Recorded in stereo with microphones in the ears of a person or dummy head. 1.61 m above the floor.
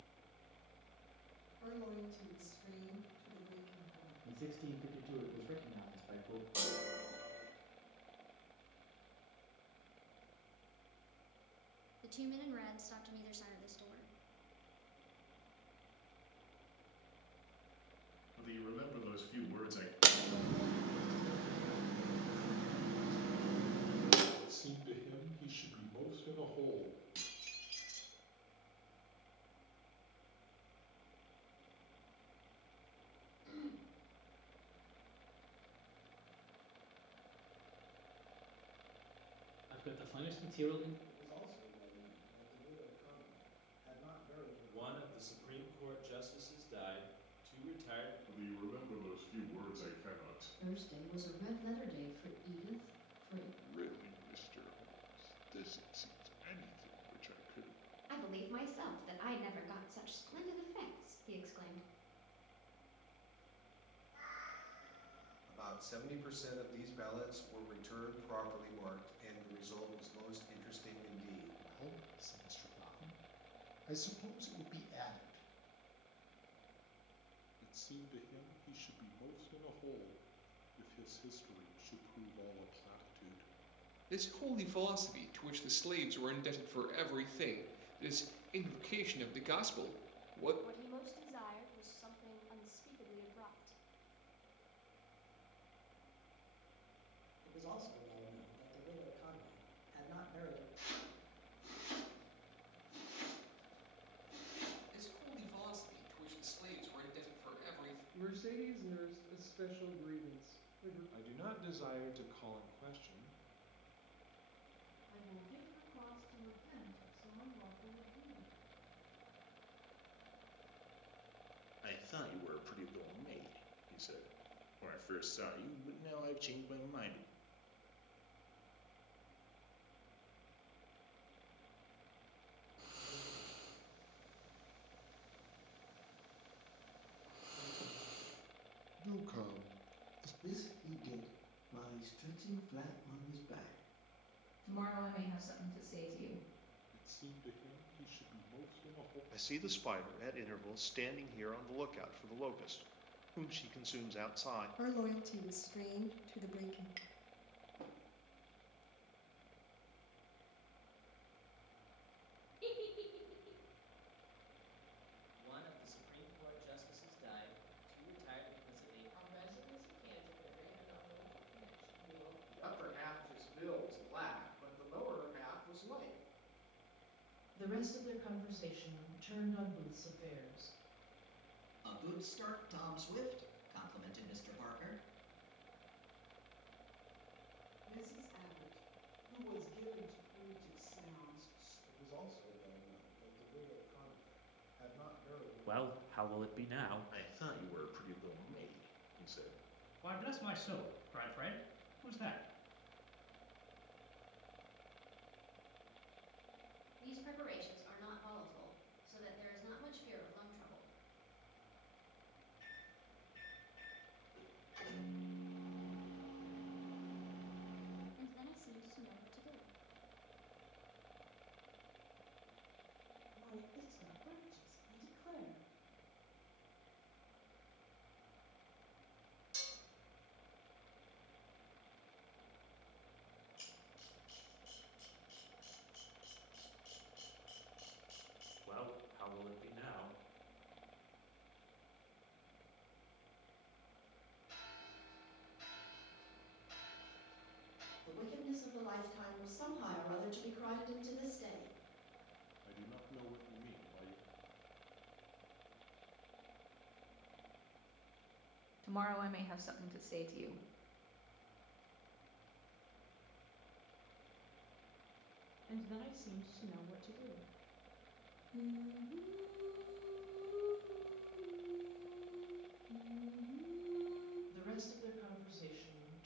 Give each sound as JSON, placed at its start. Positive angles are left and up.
{"t": 1.6, "sound": "a woman speaking", "side_deg": 15, "distance_m": 3.0}
{"t": 4.2, "sound": "a man speaking", "side_deg": -65, "distance_m": 1.0}
{"t": 6.5, "sound": "a chime", "side_deg": -15, "distance_m": 0.5}
{"t": 12.0, "sound": "a woman speaking", "side_deg": -65, "distance_m": 0.8}
{"t": 18.4, "sound": "a man speaking", "side_deg": 60, "distance_m": 1.2}
{"t": 20.0, "sound": "a door slam", "side_deg": -60, "distance_m": 0.7}
{"t": 24.4, "sound": "a man speaking", "side_deg": -25, "distance_m": 1.9}
{"t": 27.1, "sound": "dishes clattering", "side_deg": -50, "distance_m": 2.5}
{"t": 33.4, "sound": "throat clearing", "side_deg": -5, "distance_m": 3.0}
{"t": 39.7, "sound": "a man speaking", "side_deg": -45, "distance_m": 1.0}
{"t": 41.0, "sound": "a man speaking", "side_deg": 0, "distance_m": 2.5}
{"t": 44.7, "sound": "a man speaking", "side_deg": -40, "distance_m": 1.8}
{"t": 48.3, "sound": "a man speaking", "side_deg": -15, "distance_m": 1.4}
{"t": 50.6, "sound": "a woman speaking", "side_deg": 25, "distance_m": 2.5}
{"t": 53.6, "sound": "a man speaking", "side_deg": 50, "distance_m": 0.6}
{"t": 58.1, "sound": "a woman speaking", "side_deg": -40, "distance_m": 1.4}
{"t": 64.1, "sound": "a cat meowing", "side_deg": 30, "distance_m": 3.0}
{"t": 65.5, "sound": "a man speaking", "side_deg": 5, "distance_m": 1.3}
{"t": 71.6, "sound": "a man speaking", "side_deg": 20, "distance_m": 1.2}
{"t": 77.6, "sound": "a man speaking", "side_deg": 55, "distance_m": 0.7}
{"t": 84.1, "sound": "a man speaking", "side_deg": -45, "distance_m": 0.8}
{"t": 90.6, "sound": "a woman speaking", "side_deg": 10, "distance_m": 0.8}
{"t": 97.4, "sound": "a man speaking", "side_deg": -70, "distance_m": 2.5}
{"t": 100.8, "sound": "chopping", "side_deg": 35, "distance_m": 3.5}
{"t": 104.9, "sound": "a man speaking", "side_deg": -70, "distance_m": 2.0}
{"t": 108.1, "sound": "a woman speaking", "side_deg": -65, "distance_m": 0.6}
{"t": 111.1, "sound": "a man speaking", "side_deg": -30, "distance_m": 0.8}
{"t": 115.1, "sound": "a woman speaking", "side_deg": 50, "distance_m": 2.0}
{"t": 121.8, "sound": "a man speaking", "side_deg": 55, "distance_m": 0.7}
{"t": 132.8, "sound": "snoring", "side_deg": -25, "distance_m": 0.9}
{"t": 139.0, "sound": "a man speaking", "side_deg": -50, "distance_m": 0.6}
{"t": 140.4, "sound": "a man speaking", "side_deg": 25, "distance_m": 1.3}
{"t": 144.6, "sound": "a woman speaking", "side_deg": 50, "distance_m": 1.9}
{"t": 146.9, "sound": "a man speaking", "side_deg": 15, "distance_m": 0.8}
{"t": 149.3, "sound": "a man speaking", "side_deg": 5, "distance_m": 0.6}
{"t": 154.8, "sound": "a woman speaking", "side_deg": 50, "distance_m": 0.7}
{"t": 157.0, "sound": "tapping", "side_deg": -50, "distance_m": 0.9}
{"t": 162.6, "sound": "a giggle", "side_deg": 0, "distance_m": 1.3}
{"t": 165.4, "sound": "a man speaking", "side_deg": -70, "distance_m": 1.7}
{"t": 169.1, "sound": "a woman speaking", "side_deg": 15, "distance_m": 3.0}
{"t": 172.5, "sound": "a man speaking", "side_deg": 0, "distance_m": 4.0}
{"t": 177.6, "sound": "a woman speaking", "side_deg": -10, "distance_m": 3.0}
{"t": 181.8, "sound": "a man speaking", "side_deg": -50, "distance_m": 2.5}
{"t": 187.9, "sound": "a woman speaking", "side_deg": -10, "distance_m": 2.5}
{"t": 191.9, "sound": "a man speaking", "side_deg": 10, "distance_m": 2.0}
{"t": 195.7, "sound": "a man speaking", "side_deg": -70, "distance_m": 0.7}
{"t": 197.1, "sound": "a man speaking", "side_deg": 65, "distance_m": 0.8}
{"t": 200.0, "sound": "a man speaking", "side_deg": 20, "distance_m": 1.4}
{"t": 207.0, "sound": "a woman speaking", "side_deg": 15, "distance_m": 3.0}
{"t": 212.6, "sound": "a microwave", "side_deg": 20, "distance_m": 2.5}
{"t": 218.2, "sound": "a woman speaking", "side_deg": 55, "distance_m": 0.9}
{"t": 223.3, "sound": "a woman speaking", "side_deg": -10, "distance_m": 1.2}
{"t": 229.5, "sound": "dishes clattering", "side_deg": -70, "distance_m": 1.7}
{"t": 233.6, "sound": "a camera shutter", "side_deg": 35, "distance_m": 3.0}
{"t": 238.7, "sound": "a man speaking", "side_deg": -75, "distance_m": 1.6}
{"t": 244.5, "sound": "a bell", "side_deg": 0, "distance_m": 3.0}
{"t": 248.1, "sound": "a woman speaking", "side_deg": 25, "distance_m": 3.0}
{"t": 252.6, "sound": "a man speaking", "side_deg": 25, "distance_m": 0.7}
{"t": 258.8, "sound": "a woman speaking", "side_deg": -10, "distance_m": 0.7}
{"t": 265.7, "sound": "a woman speaking", "side_deg": -10, "distance_m": 1.4}
{"t": 268.5, "sound": "singing", "side_deg": 20, "distance_m": 2.5}
{"t": 274.5, "sound": "a woman speaking", "side_deg": -25, "distance_m": 2.0}